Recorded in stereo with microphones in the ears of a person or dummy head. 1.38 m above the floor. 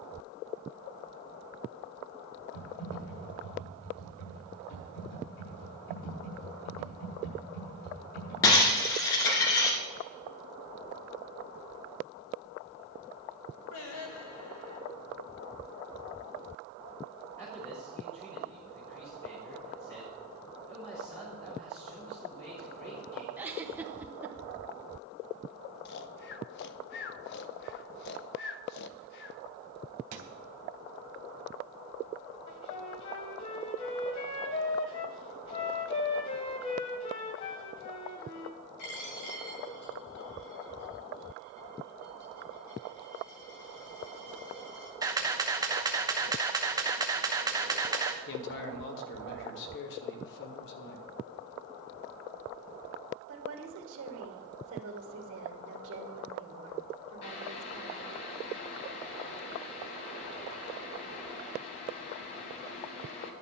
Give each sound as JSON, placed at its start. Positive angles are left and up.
{"t": 2.5, "sound": "typing on a keyboard", "side_deg": 75, "distance_m": 6.5}
{"t": 8.4, "sound": "breaking glass", "side_deg": 15, "distance_m": 1.4}
{"t": 13.7, "sound": "singing", "side_deg": 85, "distance_m": 1.6}
{"t": 17.4, "sound": "a man speaking", "side_deg": 15, "distance_m": 3.5}
{"t": 23.4, "sound": "a giggle", "side_deg": -10, "distance_m": 1.3}
{"t": 25.9, "sound": "snoring", "side_deg": 60, "distance_m": 0.8}
{"t": 30.1, "sound": "a thud", "side_deg": -40, "distance_m": 1.3}
{"t": 32.5, "sound": "a flute", "side_deg": 25, "distance_m": 1.3}
{"t": 38.8, "sound": "a dropped coin", "side_deg": 65, "distance_m": 4.0}
{"t": 45.0, "sound": "a camera shutter", "side_deg": -20, "distance_m": 0.9}
{"t": 48.3, "sound": "a man speaking", "side_deg": 65, "distance_m": 2.0}
{"t": 53.3, "sound": "a woman speaking", "side_deg": -75, "distance_m": 2.0}
{"t": 57.2, "sound": "boiling", "side_deg": 35, "distance_m": 1.5}